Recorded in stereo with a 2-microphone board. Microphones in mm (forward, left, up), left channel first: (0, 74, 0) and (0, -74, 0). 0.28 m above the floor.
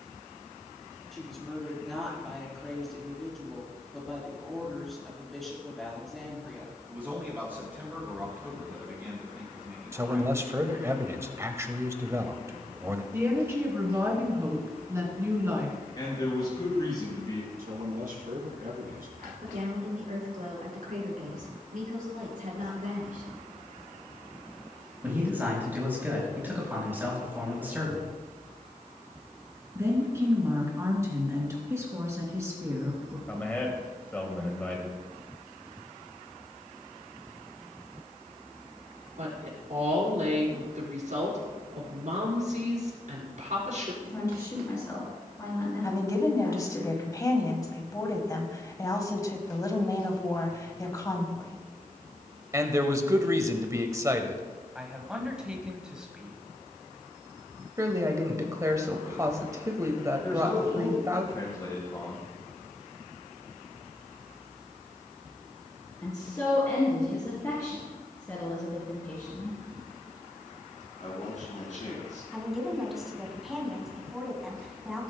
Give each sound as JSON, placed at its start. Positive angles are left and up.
{"t": 1.1, "sound": "a woman speaking", "side_deg": 0, "distance_m": 3.5}
{"t": 6.9, "sound": "a man speaking", "side_deg": -15, "distance_m": 2.0}
{"t": 9.9, "sound": "a man speaking", "side_deg": -20, "distance_m": 0.9}
{"t": 13.1, "sound": "a woman speaking", "side_deg": -20, "distance_m": 3.0}
{"t": 16.0, "sound": "a man speaking", "side_deg": 30, "distance_m": 4.5}
{"t": 17.6, "sound": "a man speaking", "side_deg": -75, "distance_m": 3.5}
{"t": 19.4, "sound": "a woman speaking", "side_deg": -65, "distance_m": 4.5}
{"t": 25.0, "sound": "a man speaking", "side_deg": -15, "distance_m": 4.0}
{"t": 29.8, "sound": "a woman speaking", "side_deg": -20, "distance_m": 3.5}
{"t": 33.3, "sound": "a man speaking", "side_deg": 10, "distance_m": 1.5}
{"t": 39.2, "sound": "a woman speaking", "side_deg": -60, "distance_m": 5.0}
{"t": 44.0, "sound": "a woman speaking", "side_deg": 25, "distance_m": 4.5}
{"t": 45.8, "sound": "a woman speaking", "side_deg": 25, "distance_m": 1.6}
{"t": 52.5, "sound": "a man speaking", "side_deg": -20, "distance_m": 0.9}
{"t": 54.8, "sound": "a man speaking", "side_deg": -5, "distance_m": 1.7}
{"t": 57.8, "sound": "a woman speaking", "side_deg": -20, "distance_m": 0.9}
{"t": 60.2, "sound": "a man speaking", "side_deg": 30, "distance_m": 1.7}
{"t": 66.0, "sound": "a woman speaking", "side_deg": 20, "distance_m": 3.5}
{"t": 71.0, "sound": "a man speaking", "side_deg": 55, "distance_m": 3.5}
{"t": 72.3, "sound": "a woman speaking", "side_deg": 0, "distance_m": 2.0}